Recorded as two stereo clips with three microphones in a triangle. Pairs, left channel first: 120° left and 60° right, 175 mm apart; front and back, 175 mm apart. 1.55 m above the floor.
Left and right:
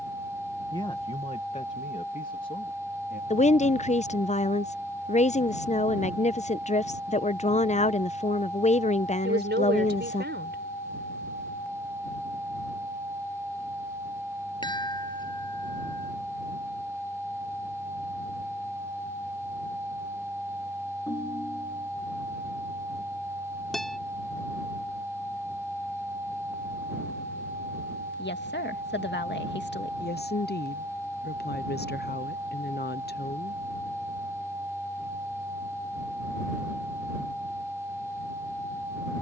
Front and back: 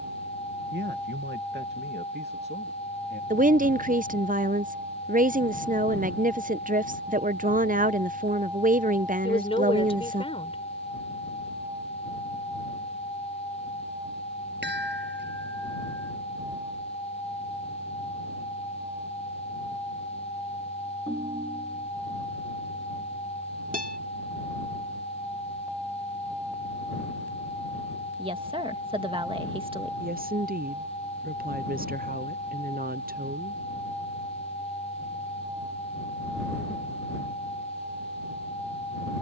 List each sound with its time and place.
0.7 s a man speaking: 175° right; by 3.2 s 155° left
3.3 s a woman speaking: 160° left
9.2 s a woman speaking: 55° right
14.6 s a chime: 175° right
21.1 s a ringtone: 155° left
23.7 s a guitar: 150° right
28.2 s a woman speaking: 120° left
30.0 s a woman speaking: 145° left